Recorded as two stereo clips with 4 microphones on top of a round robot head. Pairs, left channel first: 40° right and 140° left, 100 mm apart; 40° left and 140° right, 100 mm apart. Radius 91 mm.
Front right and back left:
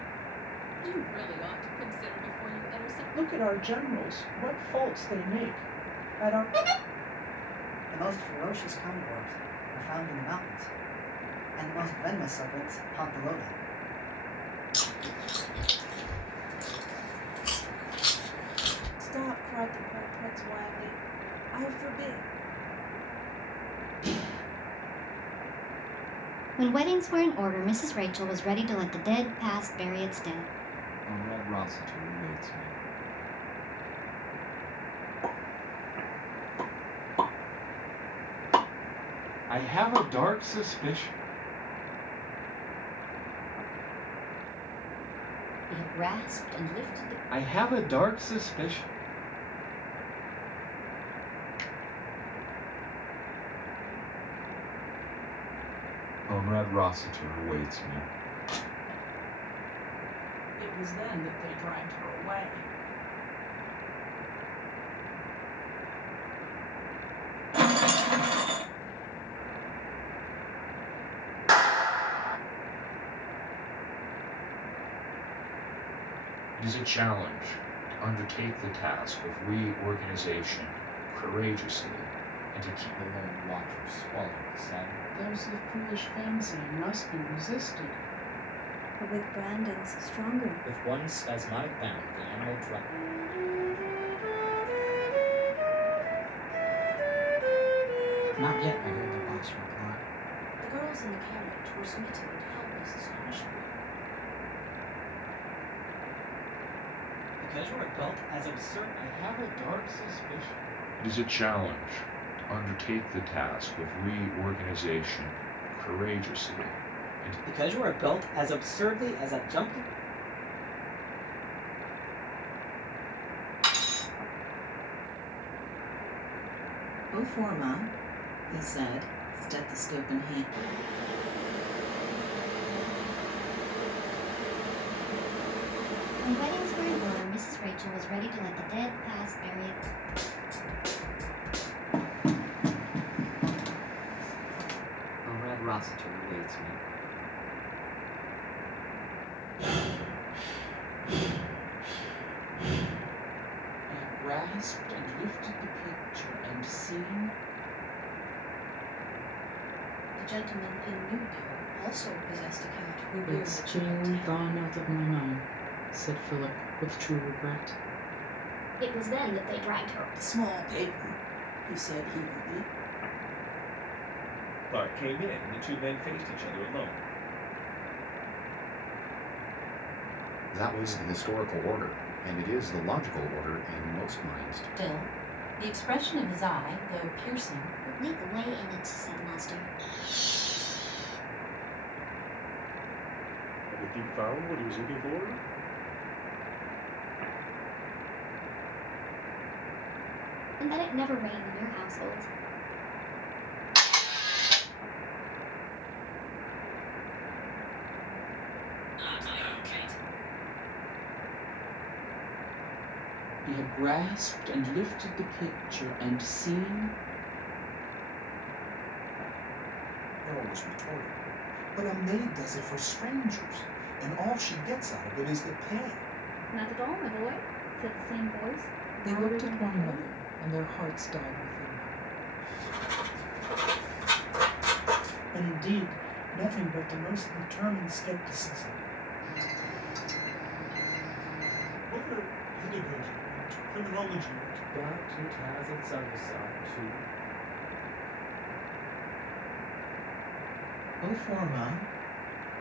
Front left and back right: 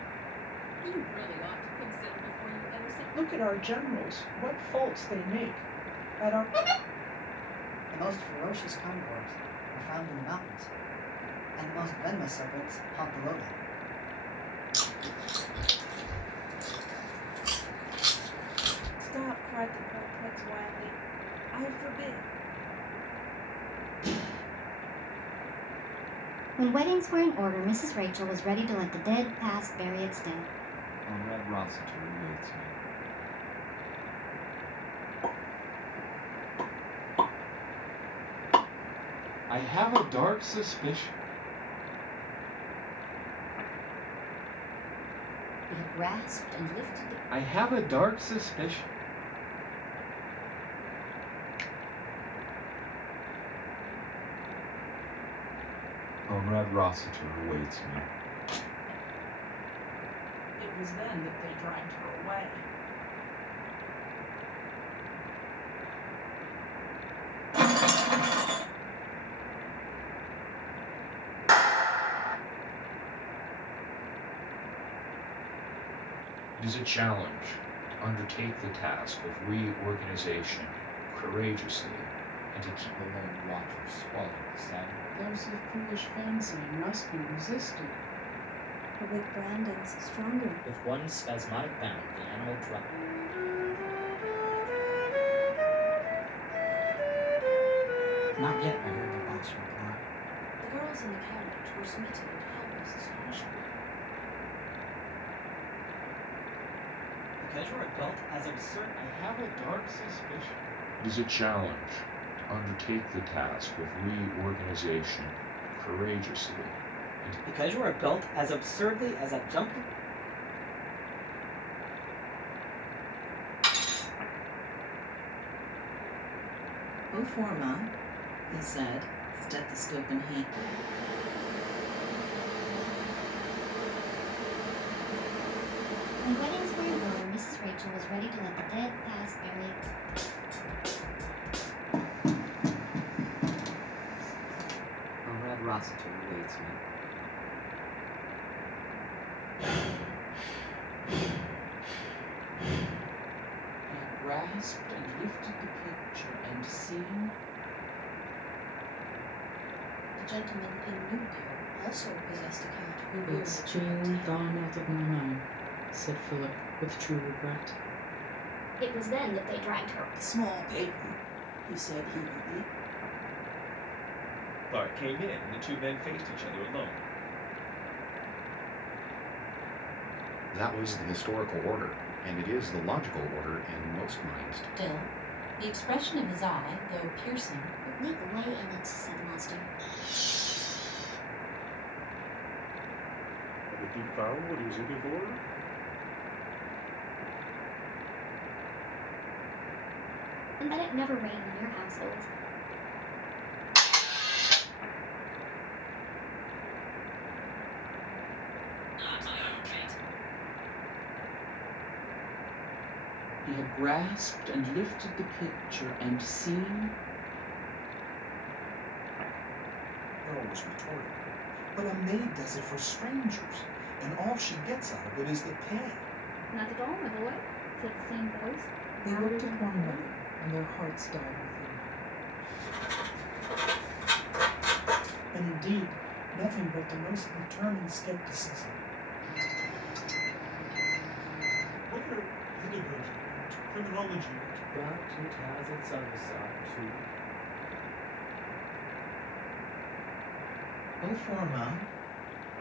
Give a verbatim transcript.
You really ought to consider before you utter such. Look at our generals, what faults they make. At our... The most ferocious carnivores are found in the mountains, and the most venomous serpents haunt the lowland. Stop, cried the poor prince wildly. I forbid. When weddings were in order, Missus Rachel was ready to let the dead past bury its dead. Conrad Rossiter awaits me. I have a dark suspicion. He had grasped and lifted the... I have a dark suspicion. Conrad Rossiter awaits me. It was then that they dragged her away. It is a challenge to undertake the task of reorganization courageously and to keep a lone watcher swallow the satin. There's a foolish fancy and must be resisted. But with Brandon's stronger. With one spasmodic bound, the animal dropped. Not yet, I heard the boss reply. The girls in the carriage were smitten with helpless astonishment. Because you're adult as absurd. I have a dark suspicion. It is a challenge to undertake the task of reorganization courageously. And because you are built as absurdly as a jumping. Au forma, he said, stethoscope in hand. When weddings were in order, Missus Rachel was ready to let the dead past bury it. Conrad Rossiter awaits me. I grasped and lifted the picture, and seeing the gentleman in new gear also possessed a cat who bearded its being gone out of my mind, said Philip with true regret. It was then that they dragged her. Small paper, he said evenly. Clark came in, and the two men faced each other alone. That was the historical order, and it is the logical order in most minds. Still, the expression of his eye, though piercing, would lead the way in it, said the master. Had the thief found what he was looking for? And that it never rained in your house always. He had grasped and lifted the picture, and seeing... Errol was retorting. But a maid does it for strangers, and all she gets out of it is the pay. Not at all, my boy, said the same voice. They looked at one another, and their hearts died within them. And indeed, nothing but the most determined skepticism. Whether pedagogy and criminology... But it has its other side, too. Au forma,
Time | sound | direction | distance
0.8 | a woman speaking | 65° left | 0.9 m
3.1 | a woman speaking | 125° left | 1.7 m
6.5 | a giggle | 120° left | 0.7 m
7.9 | a man speaking | 15° left | 1.2 m
14.7 | chewing | 85° right | 0.5 m
19.0 | a woman speaking | 160° left | 0.8 m
24.0 | an explosion | 155° left | 0.9 m
26.6 | a woman speaking | 135° right | 0.7 m
31.1 | a man speaking | 20° right | 0.9 m
35.2 | a pop | 110° left | 1.4 m
39.5 | a man speaking | 155° right | 1.0 m
45.7 | a woman speaking | 15° left | 0.8 m
47.3 | a man speaking | 90° right | 0.6 m
51.6 | a finger snap | 40° right | 0.8 m
56.3 | a man speaking | 100° left | 1.7 m
58.5 | crushing | 15° left | 0.8 m
60.6 | a woman speaking | 100° left | 2 m
67.5 | a rattle | 175° left | 0.6 m
71.5 | a clap | 170° left | 0.9 m
76.6 | a man speaking | 160° left | 1.7 m
83.0 | a man speaking | 10° left | 1.1 m
85.1 | a woman speaking | 105° right | 1.3 m
89.0 | a woman speaking | 145° right | 0.8 m
90.7 | a man speaking | 145° left | 1.4 m
92.9 | a flute | 130° left | 0.7 m
98.4 | a man speaking | 10° right | 0.9 m
100.6 | a woman speaking | 160° left | 1.5 m
107.4 | a man speaking | 105° left | 2.0 m
109.0 | a man speaking | 125° left | 1.0 m
111.0 | a man speaking | 115° right | 0.9 m
117.5 | a man speaking | 160° left | 1.2 m
123.6 | cutlery clinking | straight behind | 1.0 m
127.1 | a woman speaking | 175° left | 1.7 m
130.5 | boiling | 165° left | 0.7 m
136.2 | a woman speaking | 30° left | 1.5 m
139.8 | a snare drum | 105° left | 1.3 m
141.9 | knocking | 25° left | 0.7 m
145.2 | a man speaking | 115° right | 1.4 m
149.6 | breathing | 125° left | 0.6 m
153.9 | a woman speaking | 95° left | 1.4 m
160.2 | a woman speaking | 30° left | 1.4 m
163.3 | a woman speaking | 170° right | 0.8 m
168.8 | a woman speaking | 115° left | 1.8 m
170.2 | a woman speaking | 90° left | 1.6 m
174.7 | a man speaking | 35° right | 1.1 m
180.5 | a man speaking | 30° right | 0.8 m
184.8 | a woman speaking | 25° left | 1.3 m
188.0 | a woman speaking | 135° right | 0.7 m
189.8 | laughter | 165° left | 1.8 m
193.7 | a man speaking | 80° left | 1.2 m
200.6 | a woman speaking | 170° left | 0.8 m
203.8 | a camera shutter | 165° left | 1.6 m
209.0 | whispering | 165° left | 1.4 m
213.5 | a woman speaking | 115° left | 1.3 m
220.2 | a man speaking | 170° left | 1.2 m
226.5 | a woman speaking | 95° left | 0.9 m
229.1 | a woman speaking | 55° left | 0.7 m
232.4 | writing | 100° left | 1.7 m
235.3 | a man speaking | 95° right | 1.3 m
239.2 | a microwave | 115° left | 1.3 m
241.9 | a man speaking | 115° left | 1.7 m
244.7 | a man speaking | 160° left | 1.1 m
251.0 | a woman speaking | 140° left | 1.7 m